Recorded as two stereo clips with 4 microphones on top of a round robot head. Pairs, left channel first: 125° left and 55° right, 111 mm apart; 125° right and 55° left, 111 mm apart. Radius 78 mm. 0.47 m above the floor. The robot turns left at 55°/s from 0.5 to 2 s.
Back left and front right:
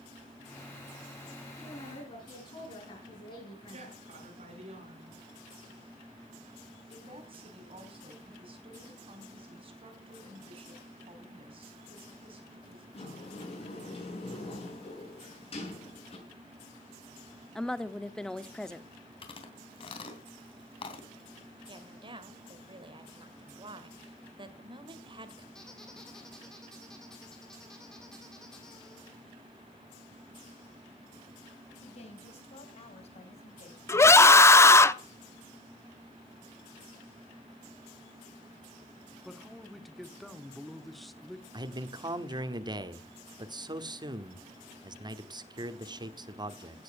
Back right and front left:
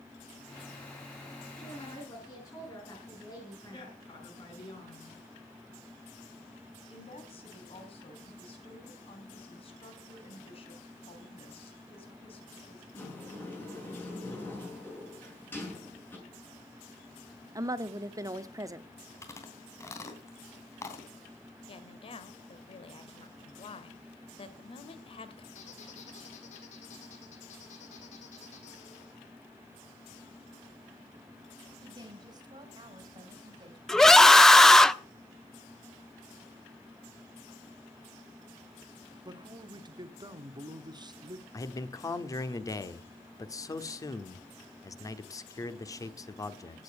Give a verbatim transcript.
如果变抽的话，可以理解。In that city also, he bestowed upon his instructor and bishop Paulinus his episcopate. A mother would have been always present. Yeah, no doubt, but really I cannot know why, that the moment had come. He gained just twelve hours by his engagement. But how are we to get down below this lake? I had been calm during the day, but so soon as night obscured the shapes of objects,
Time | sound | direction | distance
1.6 | a woman speaking | 165° right | 5.5 m
3.7 | a woman speaking | 80° right | 7 m
6.9 | a woman speaking | 90° right | 4.5 m
12.9 | a sliding door | 160° left | 7.5 m
17.6 | a woman speaking | 50° left | 1.0 m
19.2 | chewing | 170° left | 3 m
21.7 | a woman speaking | 95° right | 2.0 m
25.6 | a squeak | 145° right | 2.5 m
31.8 | a woman speaking | 105° left | 3.5 m
33.9 | a scream | 155° left | 1.0 m
39.2 | a man speaking | 40° left | 1.3 m
41.5 | a man speaking | 80° right | 1.4 m